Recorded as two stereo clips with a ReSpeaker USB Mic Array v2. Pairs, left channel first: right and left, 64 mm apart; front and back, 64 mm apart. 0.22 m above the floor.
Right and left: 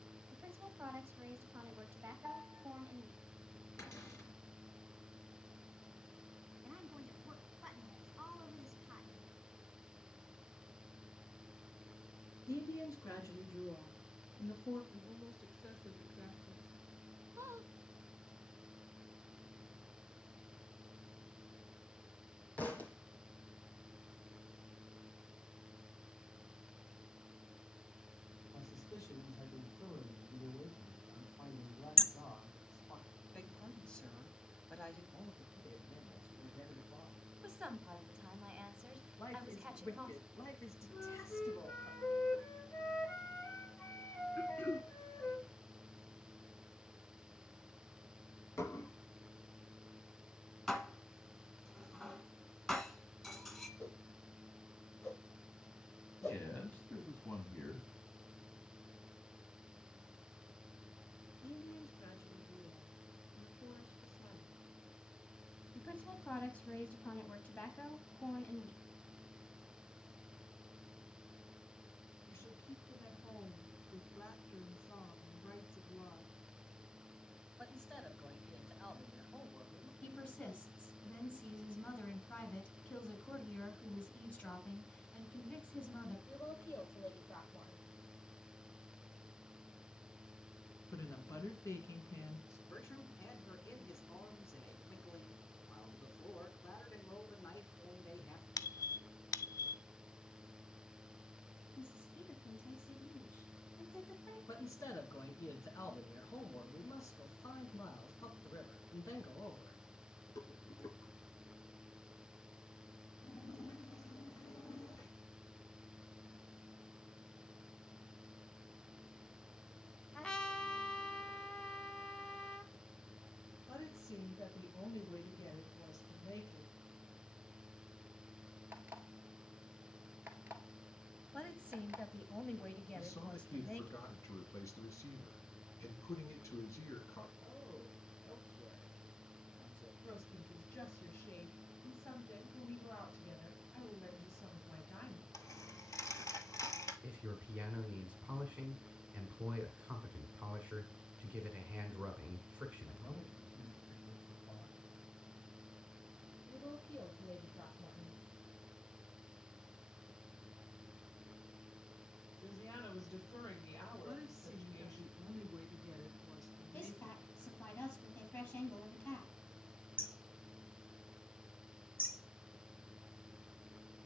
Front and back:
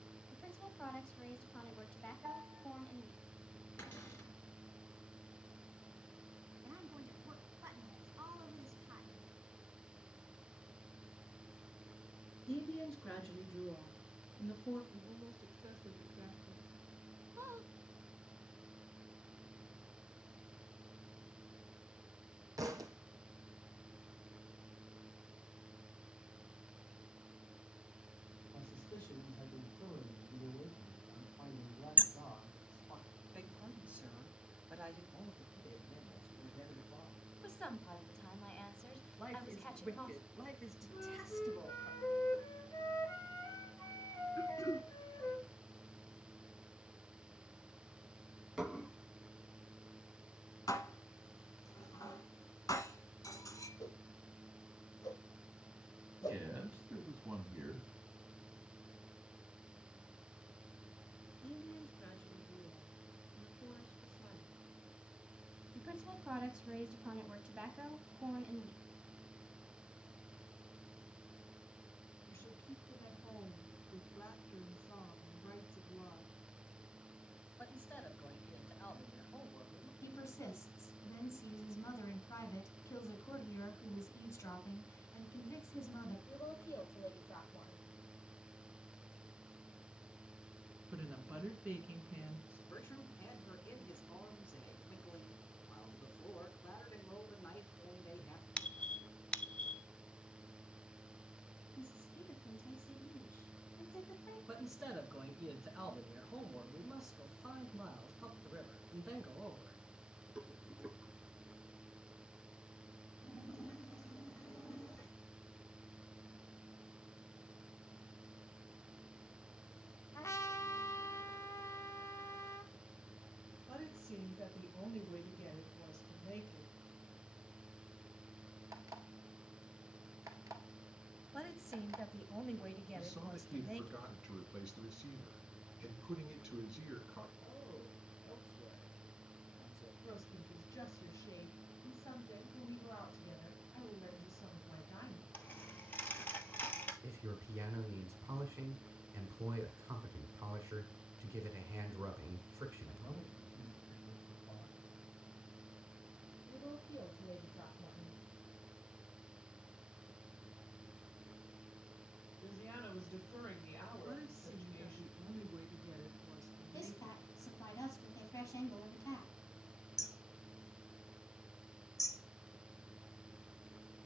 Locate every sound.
0.3 s a woman speaking: 70° left, 1.1 m
2.2 s a piano: 165° left, 2 m
3.8 s a cupboard door: 55° right, 3 m
6.6 s a woman speaking: 175° left, 1.7 m
12.5 s a woman speaking: 80° right, 3.5 m
14.9 s a woman speaking: 165° right, 2.5 m
17.4 s a squeak: 135° left, 0.7 m
22.6 s a thud: 155° right, 1.3 m
28.5 s a man speaking: 60° right, 6 m
32.0 s hammering: 155° right, 0.5 m
33.3 s a woman speaking: 140° right, 1.4 m
35.1 s a man speaking: 50° right, 4 m
37.4 s a woman speaking: 45° left, 0.9 m
39.2 s a woman speaking: 95° right, 1.8 m
40.9 s a flute: 35° right, 6.5 m
44.4 s throat clearing: 35° right, 1.2 m
48.6 s dishes clattering: 100° right, 1.3 m
50.7 s dishes clattering: 10° right, 1.4 m
53.8 s a whoosh: 30° right, 1.7 m
56.2 s a man speaking: 130° right, 1.5 m
61.4 s a woman speaking: 75° right, 2.5 m
65.8 s a woman speaking: 120° right, 1.1 m
72.3 s a woman speaking: 50° right, 2 m
77.6 s a man speaking: 20° right, 1.4 m
80.0 s a woman speaking: 30° right, 2 m
86.3 s a woman speaking: 50° right, 5 m
90.9 s a woman speaking: 115° right, 2 m
92.7 s a man speaking: 55° right, 2.5 m
98.6 s a squeak: 75° right, 0.5 m
101.8 s a woman speaking: 55° right, 1.6 m
104.5 s a man speaking: 95° right, 2.5 m
110.3 s a rattle: 105° right, 1.3 m
113.2 s a splash: 80° right, 4 m
120.2 s a trumpet: 15° right, 0.7 m
123.7 s a woman speaking: 75° right, 4.5 m
128.7 s an alarm clock: 150° left, 1.5 m
131.3 s a woman speaking: 95° right, 1.0 m
132.9 s a man speaking: 100° right, 2.5 m
137.4 s a man speaking: 30° right, 4.5 m
140.0 s a woman speaking: 40° right, 4 m
145.3 s a dropped coin: 60° right, 1.0 m
147.0 s a man speaking: 155° left, 2 m
152.9 s a man speaking: 45° right, 7 m
156.5 s a woman speaking: 35° right, 6.5 m
162.4 s a woman speaking: 65° right, 5.5 m
164.1 s a woman speaking: straight behind, 2.5 m
166.7 s a woman speaking: 40° right, 4.5 m
170.0 s hammering: 30° right, 2.5 m